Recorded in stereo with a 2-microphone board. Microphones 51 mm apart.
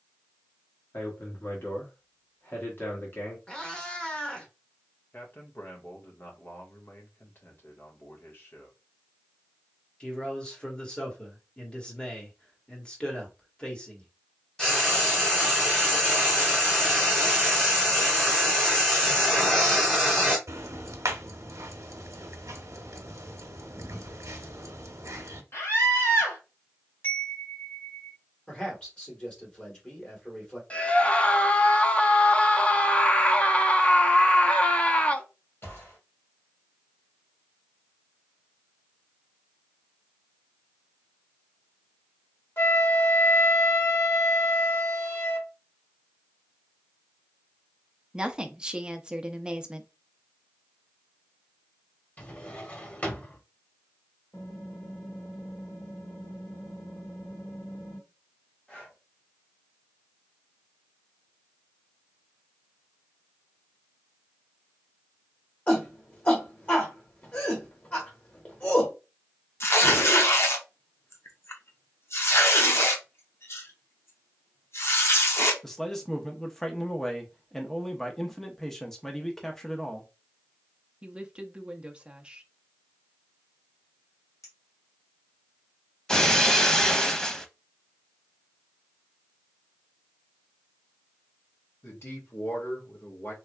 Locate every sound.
0.9 s a man speaking: 45° left (ahead or behind), 1.3 m
3.5 s a cat meowing: 20° left (ahead or behind), 0.8 m
5.1 s a man speaking: 45° left (ahead or behind), 1.3 m
10.0 s a man speaking: 20° left (ahead or behind), 1.3 m
14.6 s frying: 15° left (ahead or behind), 1.8 m
20.5 s ticking: 75° right (ahead or behind), 0.7 m
25.5 s a scream: 55° left (ahead or behind), 3 m
27.0 s a chime: 45° left (ahead or behind), 2.0 m
28.5 s a man speaking: 15° left (ahead or behind), 2.5 m
30.7 s a scream: 25° left (ahead or behind), 0.6 m
35.6 s a gunshot: 50° left (ahead or behind), 3 m
42.6 s a flute: 50° left (ahead or behind), 1.0 m
48.1 s a woman speaking: 15° right (ahead or behind), 0.6 m
52.2 s a drawer: 30° left (ahead or behind), 0.9 m
54.3 s typing on a keyboard: 50° left (ahead or behind), 3 m
58.7 s breathing: 25° left (ahead or behind), 1.4 m
65.7 s a shout: 30° left (ahead or behind), 1.0 m
69.6 s tearing paper: 55° left (ahead or behind), 0.7 m
75.6 s a man speaking: 10° left (ahead or behind), 0.7 m
81.0 s a woman speaking: 20° right (ahead or behind), 0.6 m
84.4 s a clink: 75° left (ahead or behind), 1.2 m
86.1 s breaking glass: 10° left (ahead or behind), 0.5 m
91.8 s a man speaking: 55° left (ahead or behind), 1.9 m